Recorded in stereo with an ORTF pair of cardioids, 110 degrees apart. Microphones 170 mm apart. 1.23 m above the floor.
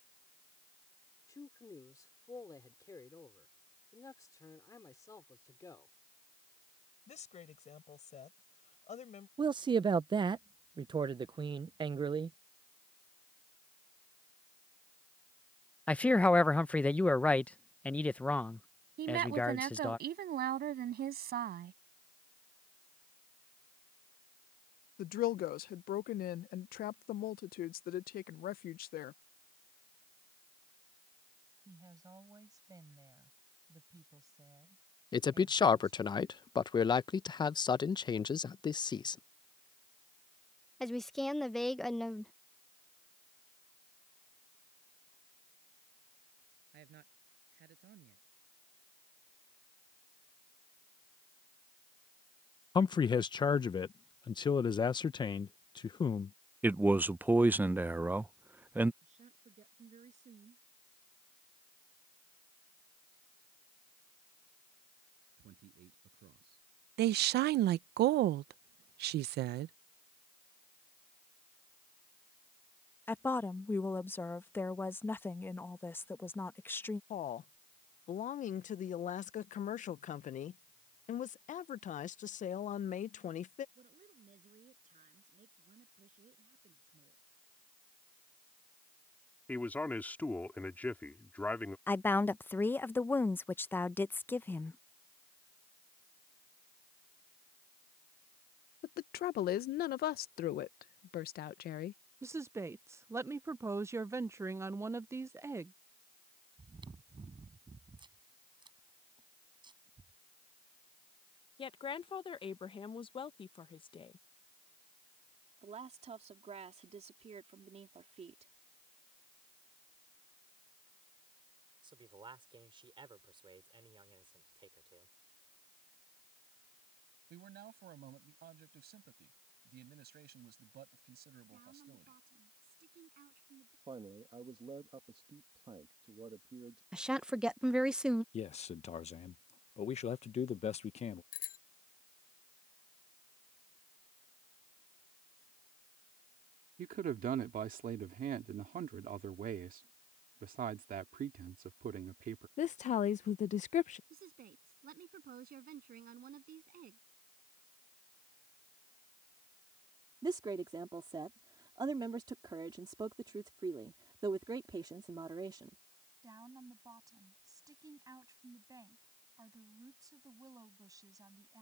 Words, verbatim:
Two canoes full they had carried over. The next turn I myself was to go. This great example set other members... We'll see about that, retorted the queen angrily. I fear, however, Humphrey, that you are right, and Edith wrong. He met with an echo even louder than his sigh. The Drilgos had broken in and trapped the multitudes that had taken refuge there. He has always been there, the people said. It's a bit sharper tonight, but we're likely to have sudden changes at this season. As we scan the vague unknown. I have not had it on yet. Humphrey has charge of it until it is ascertained to whom it was a poisoned arrow, and I shan't forget them very soon. Twenty-eight across. They shine like gold, she said. At bottom, we will observe there was nothing in all this that was not extreme. Hall, belonging to the Alaska Commercial Company, and was advertised to sail on May twenty-fifth. What a little misery at times makes one appreciate happiness more. He was on his stool in a jiffy, driving... I bound up three of the wounds which thou didst give him. But the trouble is, none of us threw it, burst out Jerry. Missus Bates, let me propose your venturing on one of these eggs. Yet Grandfather Abraham was wealthy for his day. The last tufts of grass had disappeared from beneath our feet. This will be the last game she ever persuades any young innocent to take her to. We were now for a moment the object of sympathy. The administration was the butt of considerable Down hostility. On the bottom, sticking out from the... Finally, I was led up a steep plank to what appeared... I shan't forget them very soon. Yes, said Tarzan, but we shall have to do the best we can. You could have done it by sleight of hand in a hundred other ways, besides that pretense of putting a paper... This tallies with the description. Missus Bates, let me propose your venturing on one of these eggs. This great example set, other members took courage and spoke the truth freely, though with great patience and moderation. Down on the bottom, sticking out from the bank, are the roots of the willow bushes on the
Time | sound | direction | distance
1.3 | a man speaking | 20° left | ?
7.1 | a woman speaking | 40° left | ?
9.4 | a man speaking | 25° right | ?
15.9 | a man speaking | 10° left | ?
19.0 | a woman speaking | 60° right | ?
25.0 | a woman speaking | 55° left | ?
31.6 | a woman speaking | 20° right | ?
35.1 | a man speaking | 25° left | ?
40.8 | a woman speaking | straight ahead | ?
46.7 | a man speaking | 70° right | ?
52.8 | a man speaking | 25° left | ?
56.6 | a man speaking | 10° right | ?
59.0 | a woman speaking | 40° right | ?
65.4 | a man speaking | 65° right | ?
67.0 | a woman speaking | 70° right | ?
73.1 | a woman speaking | 10° left | ?
77.1 | a woman speaking | 45° left | ?
83.8 | a woman speaking | 45° right | ?
89.5 | a man speaking | 10° left | ?
91.9 | a woman speaking | 10° left | ?
98.8 | a woman speaking | 65° left | ?
102.2 | a woman speaking | 15° right | ?
106.6 | chewing | 25° right | ?
111.6 | a woman speaking | 30° left | ?
115.6 | a woman speaking | 40° right | ?
121.8 | a man speaking | 25° right | ?
127.3 | a man speaking | 65° right | ?
131.5 | a woman speaking | 55° right | ?
133.9 | a man speaking | 30° right | ?
136.9 | a woman speaking | 5° right | ?
138.3 | a man speaking | 40° left | ?
141.3 | a bicycle bell | 60° left | ?
146.8 | a man speaking | 50° right | ?
152.6 | a woman speaking | 45° left | ?
154.1 | a woman speaking | 55° right | ?
160.2 | a woman speaking | 25° right | ?
166.2 | a woman speaking | 20° right | ?